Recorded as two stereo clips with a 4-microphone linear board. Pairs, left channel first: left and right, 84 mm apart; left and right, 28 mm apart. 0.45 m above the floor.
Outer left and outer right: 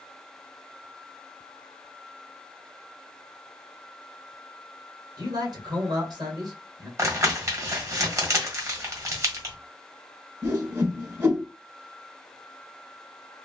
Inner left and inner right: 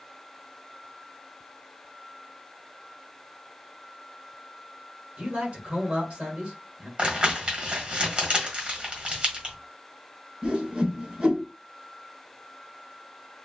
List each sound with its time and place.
5.2 s a man speaking: 60° right (ahead or behind), 1.6 m
7.0 s crumpling: 40° right (ahead or behind), 1.4 m
10.4 s a whoosh: 35° right (ahead or behind), 1.5 m